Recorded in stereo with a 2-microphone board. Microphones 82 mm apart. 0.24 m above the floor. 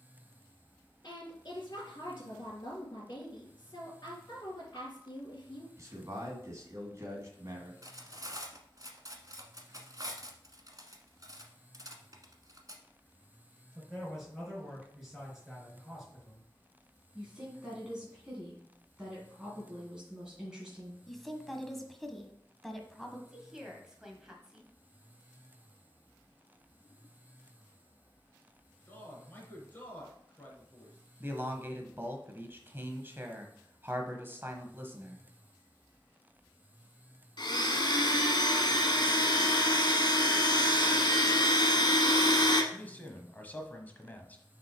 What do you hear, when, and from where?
1.0 s a woman speaking: 55° left (ahead or behind), 2.5 m
5.8 s a man speaking: 40° right (ahead or behind), 1.9 m
7.8 s cutlery clinking: 45° right (ahead or behind), 1.2 m
13.8 s a man speaking: 5° right (ahead or behind), 4.5 m
17.1 s a woman speaking: 10° right (ahead or behind), 2.5 m
21.1 s a woman speaking: centre (ahead or behind), 1.2 m
23.3 s a woman speaking: 10° right (ahead or behind), 1.5 m
28.9 s a man speaking: 20° left (ahead or behind), 3.5 m
31.2 s a man speaking: 25° right (ahead or behind), 1.1 m
37.4 s a blender: 65° left (ahead or behind), 1.0 m
42.7 s a man speaking: 20° left (ahead or behind), 1.2 m